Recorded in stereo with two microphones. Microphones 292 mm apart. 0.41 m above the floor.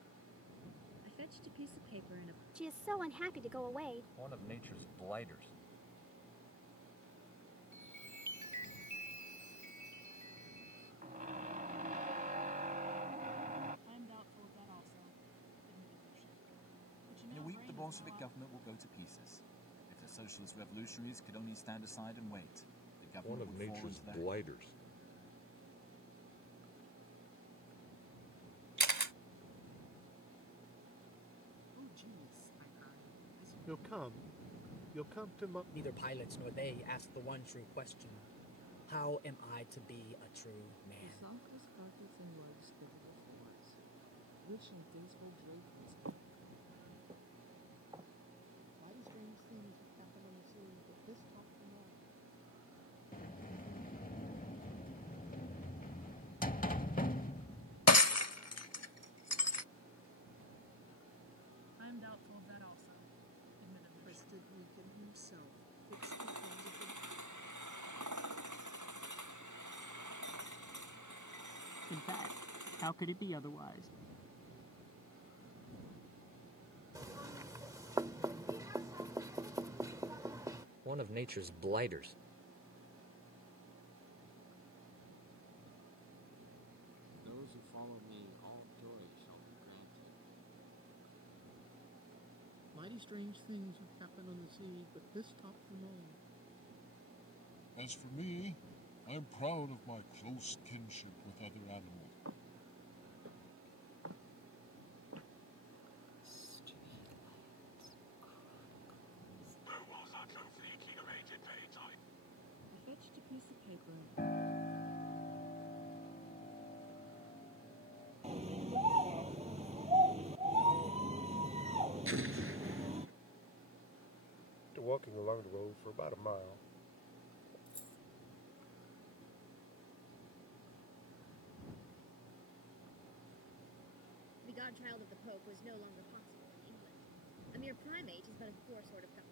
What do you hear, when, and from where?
1.0 s a woman speaking: 50° right (ahead or behind)
2.5 s a woman speaking: 5° right (ahead or behind)
4.2 s a man speaking: 5° left (ahead or behind)
7.7 s a chime: 80° right
11.0 s a squeak: 30° right (ahead or behind)
13.9 s a woman speaking: 20° right (ahead or behind)
17.3 s a man speaking: 10° left (ahead or behind)
23.2 s a man speaking: 30° left (ahead or behind)
28.8 s a camera shutter: 75° right (ahead or behind)
31.8 s a man speaking: 50° right (ahead or behind)
33.7 s a man speaking: 5° right (ahead or behind)
35.7 s a man speaking: 35° left (ahead or behind)
41.0 s a woman speaking: 65° right (ahead or behind)
46.0 s footsteps: 55° right (ahead or behind); by 49.2 s 10° right (ahead or behind)
48.8 s a man speaking: 25° right (ahead or behind)
53.1 s a sliding door: 30° left (ahead or behind)
57.9 s breaking glass: 60° left (ahead or behind)
61.8 s a woman speaking: 55° right (ahead or behind)
64.0 s a woman speaking: 35° right (ahead or behind)
65.9 s hammering: 85° right
71.9 s a man speaking: 15° left (ahead or behind)
77.0 s knocking: 10° right (ahead or behind)
80.8 s a man speaking: 30° right (ahead or behind)
87.2 s a man speaking: 70° right (ahead or behind)
92.7 s a man speaking: 15° right (ahead or behind)
97.8 s a man speaking: 25° left (ahead or behind)
102.2 s footsteps: 50° right (ahead or behind); by 105.3 s 55° right (ahead or behind)
106.2 s whispering: 65° right (ahead or behind)
109.7 s whispering: 15° left (ahead or behind)
112.7 s a woman speaking: 50° right (ahead or behind)
114.2 s a piano: 35° left (ahead or behind)
118.2 s a scream: 20° right (ahead or behind)
122.1 s an explosion: 45° right (ahead or behind)
124.8 s a man speaking: 25° left (ahead or behind)
127.7 s keys jangling: 15° left (ahead or behind)
134.4 s a woman speaking: 25° right (ahead or behind)